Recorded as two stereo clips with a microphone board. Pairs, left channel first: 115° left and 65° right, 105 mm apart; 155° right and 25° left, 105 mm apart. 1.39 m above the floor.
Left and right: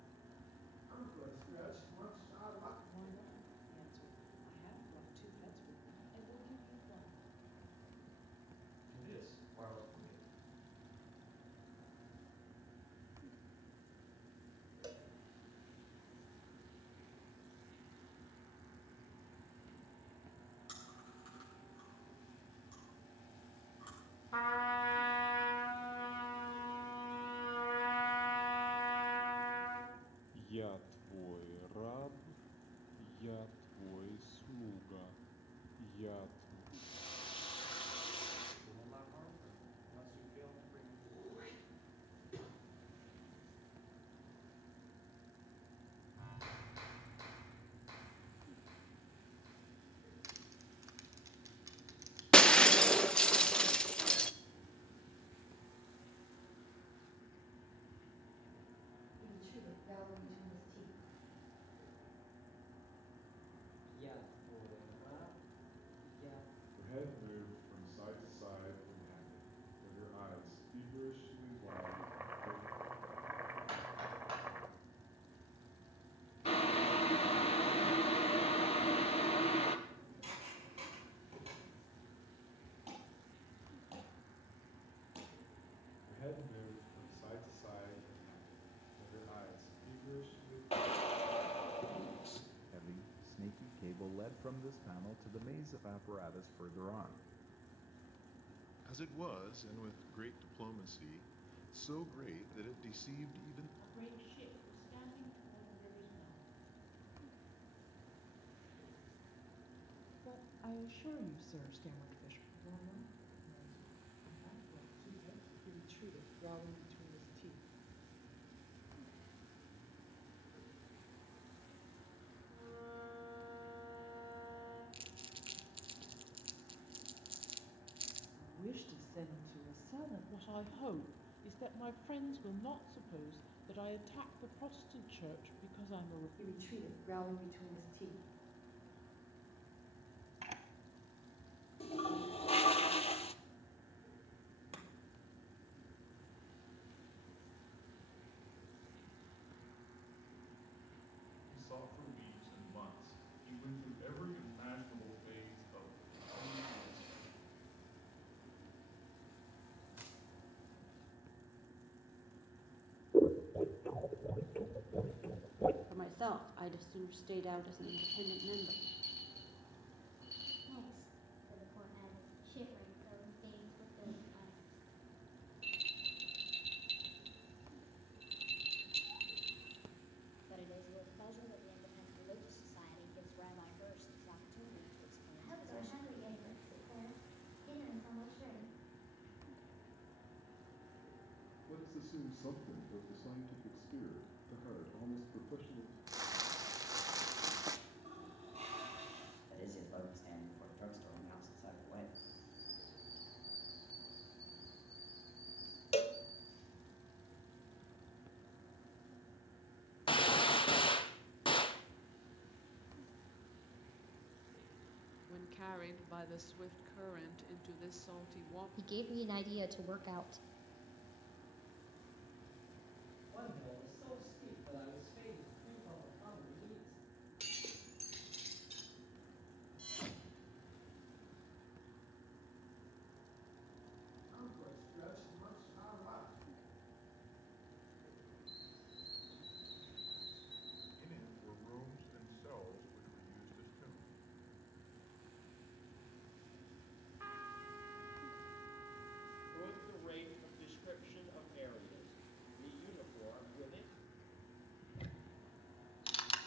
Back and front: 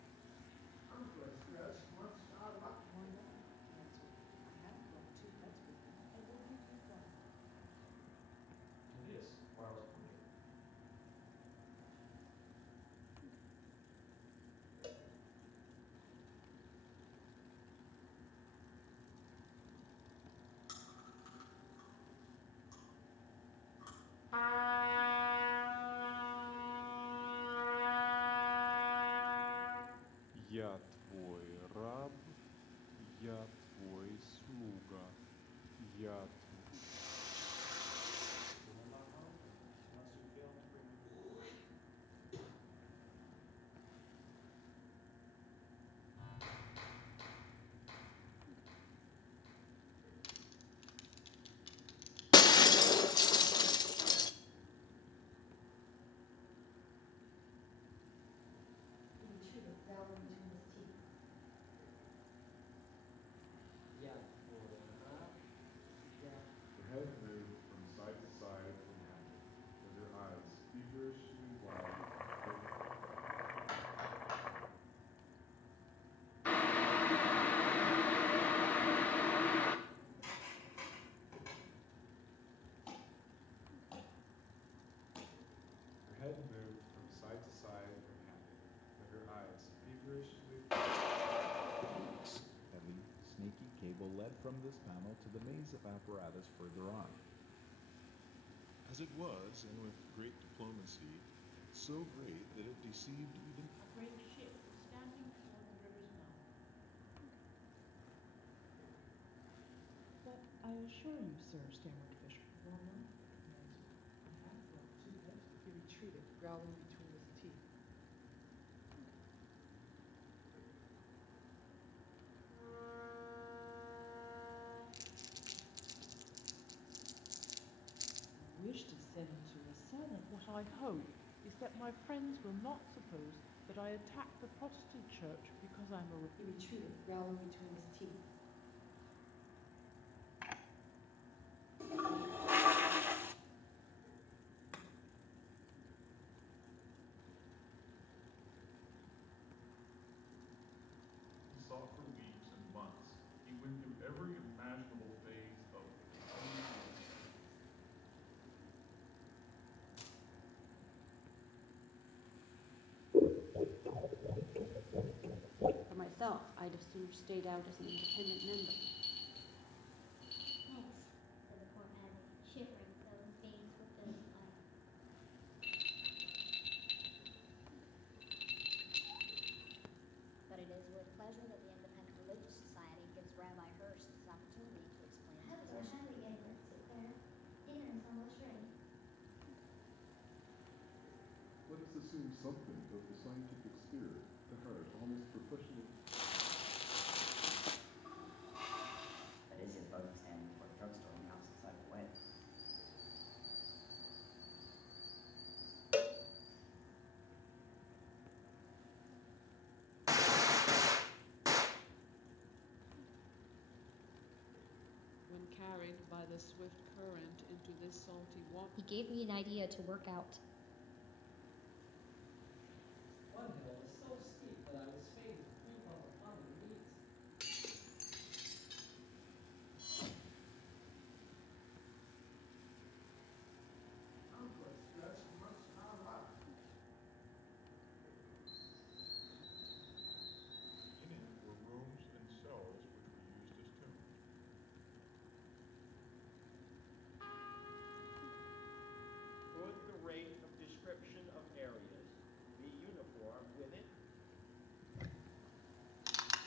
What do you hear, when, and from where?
0.9 s a man speaking: 100° right, 9 m; by 2.7 s 110° right, 8.5 m
2.8 s a woman speaking: 140° left, 3 m
8.9 s a man speaking: 135° right, 9 m
14.8 s a cowbell: 15° right, 1.3 m
20.7 s chewing: 150° left, 7 m
24.3 s a trumpet: 160° left, 2.5 m
30.3 s a man speaking: 105° left, 0.8 m
36.7 s frying: 75° left, 1.5 m
38.6 s a man speaking: 140° right, 4 m
41.0 s throat clearing: 170° right, 6.5 m
46.2 s a clap: 125° right, 5 m
50.2 s crushing: 130° right, 1.2 m
52.3 s breaking glass: 170° right, 0.6 m
59.2 s a woman speaking: 115° right, 8.5 m
63.9 s a man speaking: 135° left, 4.5 m
66.8 s a man speaking: 85° right, 3.5 m
71.7 s chopping: 90° right, 1.2 m
73.7 s knocking: 105° right, 8 m
76.5 s boiling: 130° left, 1.2 m
79.9 s dishes clattering: 90° right, 6.5 m
82.9 s an alarm: 75° right, 10 m
86.1 s a man speaking: 110° left, 3.5 m
90.7 s a drill: 115° left, 1.4 m
92.7 s a man speaking: 5° right, 0.7 m
98.8 s a man speaking: 35° left, 0.7 m
103.8 s a woman speaking: 105° left, 3.5 m
110.2 s a woman speaking: 55° left, 1.1 m
112.5 s a woman speaking: 165° left, 3.5 m
115.7 s a woman speaking: 50° right, 2.5 m
122.5 s a flute: 100° right, 3.5 m
124.9 s crumpling: 30° right, 0.6 m
128.4 s a woman speaking: 135° right, 2 m
130.3 s a woman speaking: 130° left, 1.1 m
136.4 s a woman speaking: straight behind, 3.5 m
140.4 s a camera shutter: 55° right, 1.0 m
141.8 s a toilet flushing: 95° left, 0.6 m
144.7 s chopping: 80° right, 1.9 m
151.5 s a man speaking: 95° left, 4.5 m
156.1 s a sliding door: 110° right, 3.5 m
160.0 s a dropped coin: 140° right, 2.5 m
163.1 s scissors: 35° left, 0.8 m
165.9 s a woman speaking: 25° right, 1.6 m
167.7 s a rattle: 130° right, 4 m
170.7 s a woman speaking: 120° right, 3.5 m
174.0 s a snare drum: 110° right, 8 m
175.6 s a rattle: 55° right, 1.0 m
180.5 s a woman speaking: 100° left, 2.5 m
185.4 s a woman speaking: 140° right, 6 m
191.7 s a man speaking: 100° left, 2 m
196.1 s crumpling: 125° right, 0.9 m
197.9 s a toilet flushing: 65° right, 4 m
199.5 s a man speaking: 130° left, 4 m
202.2 s a squeak: 135° left, 3 m
205.9 s a cowbell: 100° left, 0.7 m
210.1 s a gunshot: 80° left, 0.7 m
215.3 s a woman speaking: 155° right, 1.0 m
218.8 s a woman speaking: 15° right, 0.9 m
223.3 s a man speaking: 130° right, 8 m
227.4 s breaking glass: 60° right, 3 m
229.8 s a thud: 170° right, 1.2 m
234.3 s a man speaking: 100° right, 9.5 m
238.5 s a squeak: 105° right, 3 m
241.0 s a man speaking: 50° left, 2.0 m
247.2 s a trumpet: 125° right, 1.5 m
249.5 s a man speaking: 130° left, 2 m
254.9 s ticking: 80° left, 1.0 m